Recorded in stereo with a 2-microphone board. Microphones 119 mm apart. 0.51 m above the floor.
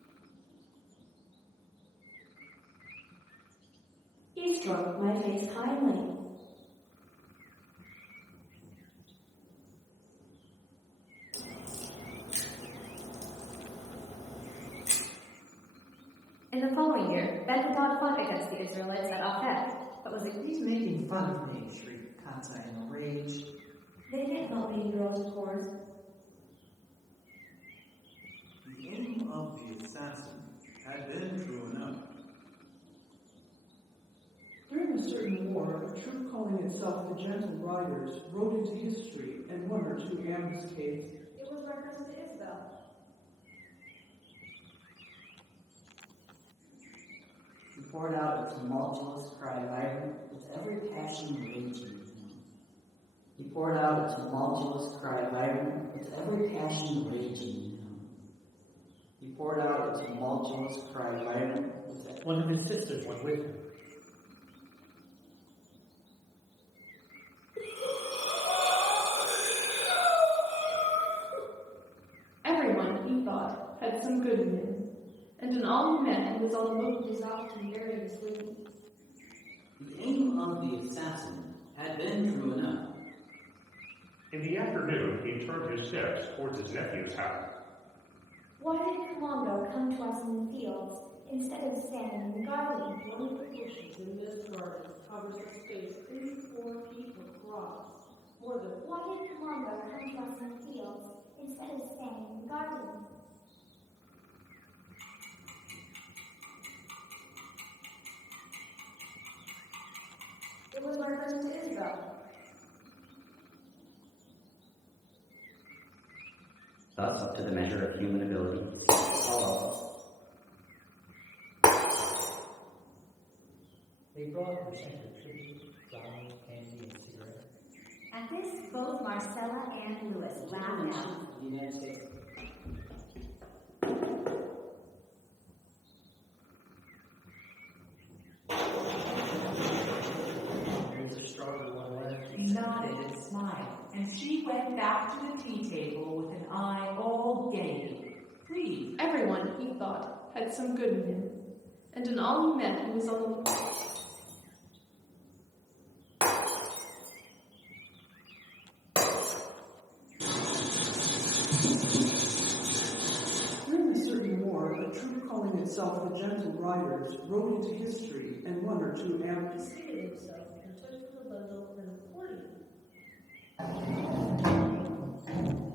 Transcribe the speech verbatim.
He stroked my face kindly. In the following year, Ben had fought fun against the Israelites at Afek, but was like, "He's making fun of me," shrieked Tata in a rage. "They can't help being girls, of course." The aim of the assassin had been true enough. During a certain war, a troop calling itself the Gentle Riders rode into history and one or two ambuscades. It was reference to Isabel. She poured out a tumultuous cry vibrant with every passion raging in him. He poured out a tumultuous cry vibrant with every passion raging in him. He poured out a tumultuous cry vibrant with one of his sisters went with him. Everyone, he thought, had some good in him. And in all he met, he was on the look of his often various wings. The aim of the assassin had been true enough. In the afternoon, he turned his steps towards his nephew's house. Why did Colombo come to us in the fields instead of standing in the garden? One of the bushes in this garden covers a space thirty-four feet across. More than why did Colombo come to us in the fields instead of standing in the garden? It was reference to Isabel. Thus, up to the measure of human ability, all They brought her scented food, flowers, candy, and cigarettes. At this, both Marcella and Louis laughed out. The United States. He nodded and smiled, and she went back to the tea table with an eye all gay. Please. Everyone, he thought, had some good in him, and in all he met, he was on the... During a certain war, a troop calling itself the Gentle Riders rode into history, and one or two ambushed. He seated himself and took from the bundle and reported.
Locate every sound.
4.4 s a woman speaking: 50° right (ahead or behind), 1.8 m
11.3 s a crack: 70° left (ahead or behind), 0.8 m
16.5 s a woman speaking: 15° left (ahead or behind), 0.8 m
20.4 s a woman speaking: 30° right (ahead or behind), 1.0 m
24.1 s a woman speaking: 15° right (ahead or behind), 1.5 m
28.6 s a man speaking: 25° right (ahead or behind), 0.9 m
34.7 s a woman speaking: 50° right (ahead or behind), 1.7 m
41.4 s a woman speaking: 70° right (ahead or behind), 1.7 m
47.8 s a man speaking: 20° right (ahead or behind), 0.9 m
53.4 s a man speaking: 35° left (ahead or behind), 1.1 m
59.2 s a man speaking: 35° right (ahead or behind), 0.9 m
62.2 s a man speaking: 20° right (ahead or behind), 0.7 m
67.6 s breathing: 60° left (ahead or behind), 0.7 m
72.4 s a woman speaking: 15° right (ahead or behind), 0.8 m
77.0 s a woman speaking: 30° left (ahead or behind), 1.7 m
79.8 s a man speaking: 35° left (ahead or behind), 1.1 m
84.3 s a man speaking: 15° right (ahead or behind), 1.0 m
88.6 s a woman speaking: 10° right (ahead or behind), 1.7 m
93.0 s a woman speaking: 55° left (ahead or behind), 1.4 m
98.8 s a woman speaking: 30° right (ahead or behind), 1.7 m
105.0 s ticking: 65° right (ahead or behind), 0.8 m
110.7 s a woman speaking: 35° right (ahead or behind), 1.2 m
117.0 s a man speaking: 15° left (ahead or behind), 0.7 m
118.9 s breaking glass: 40° left (ahead or behind), 1.6 m
124.1 s a man speaking: 10° right (ahead or behind), 2.0 m
128.1 s a woman speaking: 20° left (ahead or behind), 0.7 m
130.4 s a man speaking: 50° right (ahead or behind), 1.3 m
132.1 s running footsteps: 30° left (ahead or behind), 1.7 m; by 133.7 s 10° right (ahead or behind), 1.1 m
133.8 s knocking: 15° left (ahead or behind), 0.7 m
138.5 s writing: 65° right (ahead or behind), 0.9 m
140.9 s a man speaking: 15° left (ahead or behind), 0.9 m
142.3 s a woman speaking: 20° left (ahead or behind), 1.2 m
149.0 s a woman speaking: centre (ahead or behind), 0.6 m
153.5 s breaking glass: 50° right (ahead or behind), 1.1 m
160.2 s scissors: 55° right (ahead or behind), 1.1 m
163.7 s a woman speaking: 30° right (ahead or behind), 0.7 m
169.5 s a woman speaking: centre (ahead or behind), 1.5 m
173.6 s a sliding door: 30° right (ahead or behind), 0.9 m